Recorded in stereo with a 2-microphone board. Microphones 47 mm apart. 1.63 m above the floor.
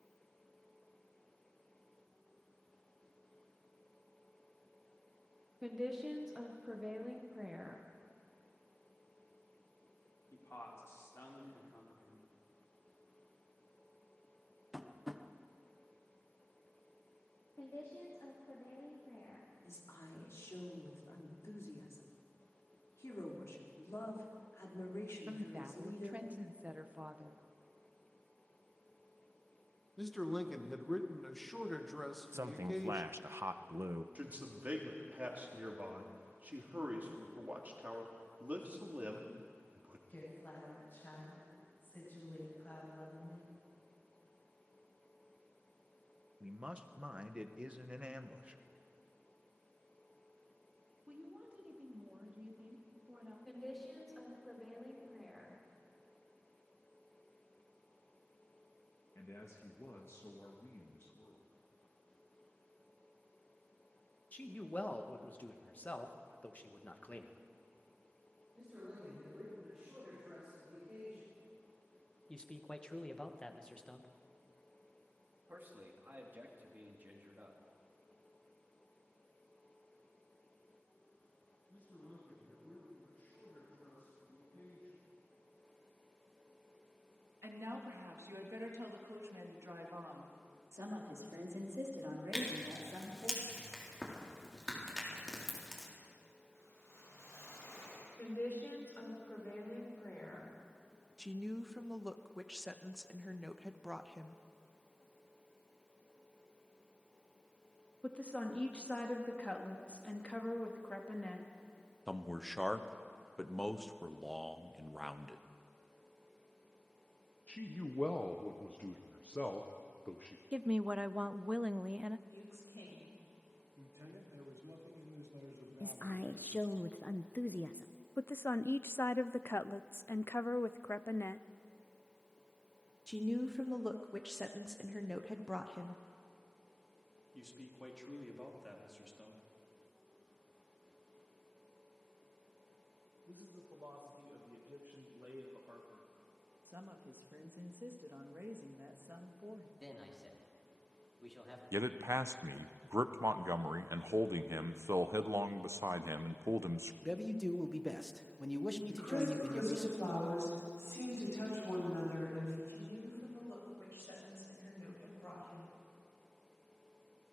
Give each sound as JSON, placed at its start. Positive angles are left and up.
{"t": 5.6, "sound": "a woman speaking", "side_deg": -10, "distance_m": 1.4}
{"t": 10.3, "sound": "a man speaking", "side_deg": 85, "distance_m": 4.0}
{"t": 14.7, "sound": "tapping", "side_deg": 0, "distance_m": 1.0}
{"t": 17.6, "sound": "a woman speaking", "side_deg": 70, "distance_m": 3.0}
{"t": 19.6, "sound": "a woman speaking", "side_deg": 80, "distance_m": 3.5}
{"t": 25.3, "sound": "a woman speaking", "side_deg": -30, "distance_m": 1.5}
{"t": 30.0, "sound": "a man speaking", "side_deg": 5, "distance_m": 1.7}
{"t": 32.3, "sound": "a man speaking", "side_deg": -60, "distance_m": 0.9}
{"t": 34.1, "sound": "a man speaking", "side_deg": -35, "distance_m": 3.0}
{"t": 40.1, "sound": "a woman speaking", "side_deg": 50, "distance_m": 9.5}
{"t": 46.4, "sound": "a man speaking", "side_deg": -20, "distance_m": 1.3}
{"t": 51.1, "sound": "a woman speaking", "side_deg": -30, "distance_m": 4.0}
{"t": 53.5, "sound": "a woman speaking", "side_deg": 5, "distance_m": 5.0}
{"t": 59.1, "sound": "a man speaking", "side_deg": 70, "distance_m": 1.7}
{"t": 64.3, "sound": "a man speaking", "side_deg": 40, "distance_m": 1.6}
{"t": 68.5, "sound": "a man speaking", "side_deg": -15, "distance_m": 7.0}
{"t": 72.3, "sound": "a man speaking", "side_deg": 20, "distance_m": 1.6}
{"t": 75.5, "sound": "a man speaking", "side_deg": -40, "distance_m": 3.0}
{"t": 81.7, "sound": "a man speaking", "side_deg": 45, "distance_m": 9.5}
{"t": 87.4, "sound": "a woman speaking", "side_deg": -80, "distance_m": 3.0}
{"t": 90.7, "sound": "a woman speaking", "side_deg": -80, "distance_m": 4.0}
{"t": 92.3, "sound": "tearing paper", "side_deg": 5, "distance_m": 3.5}
{"t": 96.5, "sound": "a whoosh", "side_deg": 90, "distance_m": 8.0}
{"t": 98.2, "sound": "a woman speaking", "side_deg": 45, "distance_m": 5.0}
{"t": 101.2, "sound": "a woman speaking", "side_deg": -5, "distance_m": 1.1}
{"t": 108.0, "sound": "a woman speaking", "side_deg": 25, "distance_m": 2.0}
{"t": 112.1, "sound": "a man speaking", "side_deg": 10, "distance_m": 1.0}
{"t": 117.5, "sound": "a man speaking", "side_deg": 35, "distance_m": 1.1}
{"t": 120.5, "sound": "a woman speaking", "side_deg": -25, "distance_m": 0.6}
{"t": 122.3, "sound": "a woman speaking", "side_deg": 80, "distance_m": 6.5}
{"t": 123.8, "sound": "a man speaking", "side_deg": -85, "distance_m": 3.5}
{"t": 125.8, "sound": "a woman speaking", "side_deg": 40, "distance_m": 0.6}
{"t": 128.2, "sound": "a woman speaking", "side_deg": 55, "distance_m": 0.5}
{"t": 133.1, "sound": "a woman speaking", "side_deg": 5, "distance_m": 0.8}
{"t": 137.3, "sound": "a man speaking", "side_deg": -5, "distance_m": 2.5}
{"t": 143.3, "sound": "a man speaking", "side_deg": -45, "distance_m": 2.0}
{"t": 146.7, "sound": "a woman speaking", "side_deg": -50, "distance_m": 2.0}
{"t": 149.8, "sound": "a man speaking", "side_deg": 0, "distance_m": 3.0}
{"t": 151.7, "sound": "a man speaking", "side_deg": -75, "distance_m": 0.9}
{"t": 157.0, "sound": "a man speaking", "side_deg": 5, "distance_m": 1.3}
{"t": 158.9, "sound": "a woman speaking", "side_deg": 80, "distance_m": 9.0}
{"t": 162.7, "sound": "a woman speaking", "side_deg": 65, "distance_m": 8.5}